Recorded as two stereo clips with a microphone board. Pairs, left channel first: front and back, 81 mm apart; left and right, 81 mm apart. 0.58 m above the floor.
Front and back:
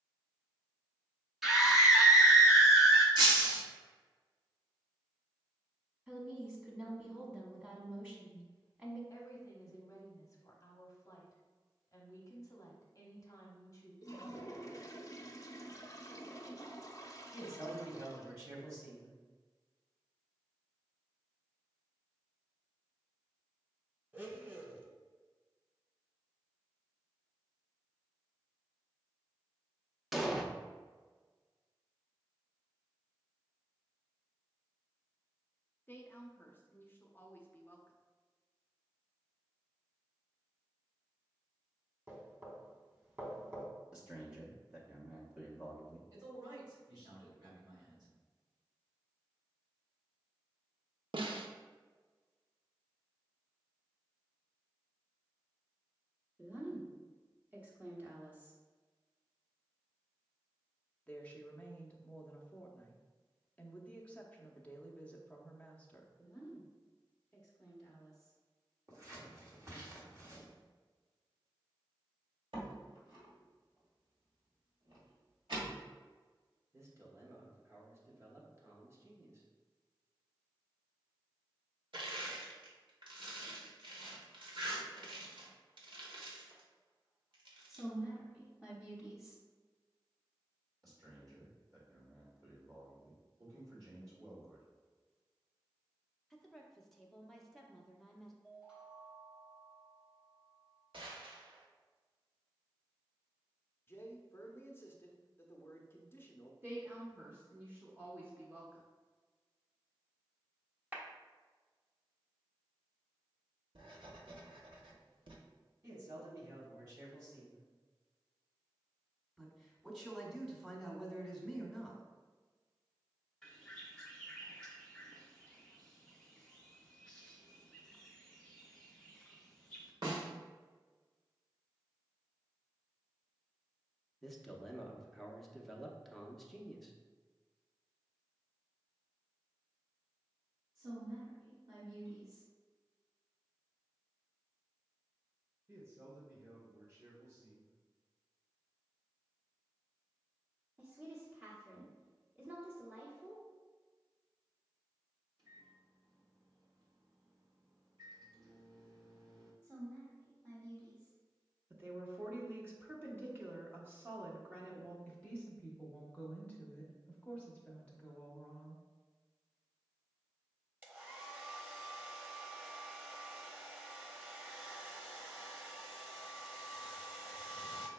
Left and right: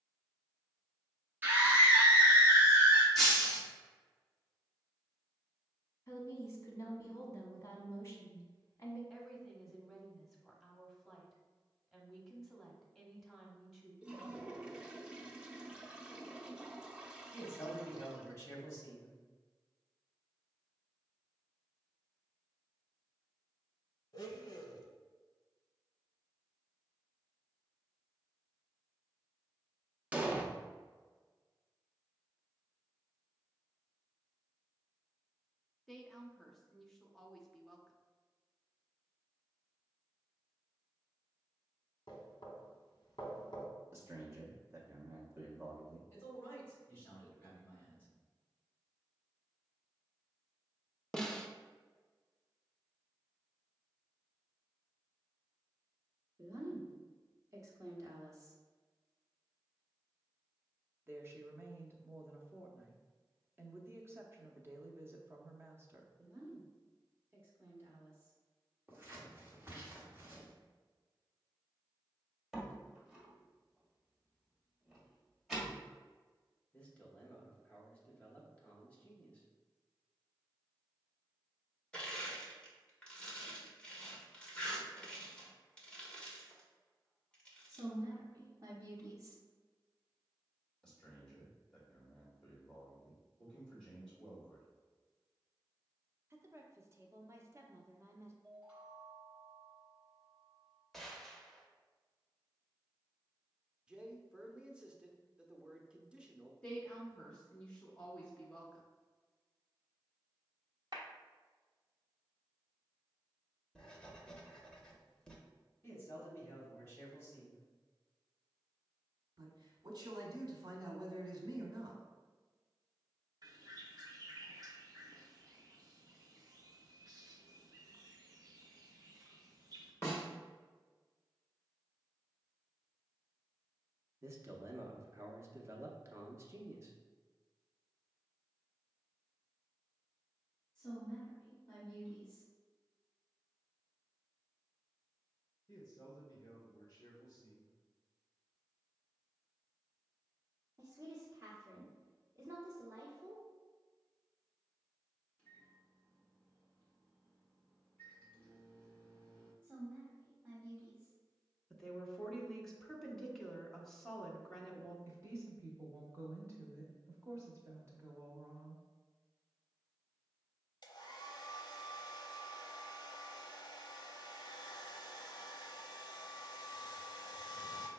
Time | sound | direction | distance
1.4 | a scream | 90° right | 0.7 m
3.1 | breaking glass | 175° left | 1.6 m
6.1 | a woman speaking | 115° left | 1.3 m
9.1 | a woman speaking | straight ahead | 1.0 m
14.0 | a toilet flushing | 20° right | 0.6 m
17.3 | a man speaking | 135° left | 1.3 m
24.1 | a blender | 115° left | 0.6 m
30.1 | an explosion | 95° right | 0.5 m
35.9 | a woman speaking | 5° left | 0.6 m
42.1 | knocking | 120° left | 1.0 m
43.9 | a man speaking | 110° right | 0.7 m
46.1 | a man speaking | 150° left | 1.9 m
51.1 | a snare drum | 175° left | 0.5 m
56.4 | a woman speaking | 115° right | 1.2 m
61.1 | a woman speaking | 60° right | 0.7 m
66.2 | a woman speaking | 65° right | 0.9 m
68.9 | scissors | 145° right | 1.4 m
72.5 | a door slam | 175° right | 1.7 m
76.7 | a man speaking | 150° left | 1.0 m
81.9 | crushing | 165° left | 1.1 m
87.7 | a woman speaking | 95° right | 0.8 m
90.8 | a man speaking | 165° left | 1.6 m
96.3 | a woman speaking | 80° right | 0.7 m
98.4 | a chime | 110° right | 1.1 m
100.9 | a gunshot | 175° left | 0.8 m
103.9 | a man speaking | 25° right | 0.7 m
106.6 | a woman speaking | 155° left | 0.9 m
110.9 | a clap | 110° right | 1.0 m
113.8 | writing | 170° left | 0.8 m
115.8 | a man speaking | 140° left | 1.7 m
119.4 | a man speaking | 100° right | 1.6 m
123.4 | a bird | 75° right | 0.8 m
130.0 | a snare drum | 150° left | 1.4 m
134.2 | a man speaking | 85° right | 0.7 m
140.8 | a woman speaking | 170° left | 1.7 m
145.7 | a man speaking | 125° left | 1.5 m
150.8 | a woman speaking | 120° right | 1.3 m
155.4 | a microwave | 155° left | 1.4 m
159.6 | a woman speaking | 155° right | 1.8 m
161.7 | a woman speaking | 170° left | 0.9 m
165.1 | a woman speaking | 65° right | 0.8 m
170.8 | a hair dryer | 115° left | 0.7 m